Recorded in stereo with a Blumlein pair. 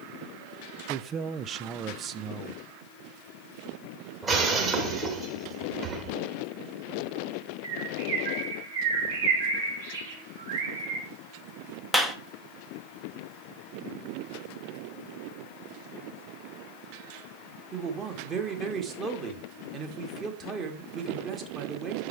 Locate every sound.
0.9 s a man speaking: 25° right, 0.5 m
4.2 s breaking glass: 20° right, 1.6 m
7.6 s a bird: 65° right, 2 m
11.9 s a clap: straight ahead, 0.8 m
17.7 s a man speaking: 25° right, 1.5 m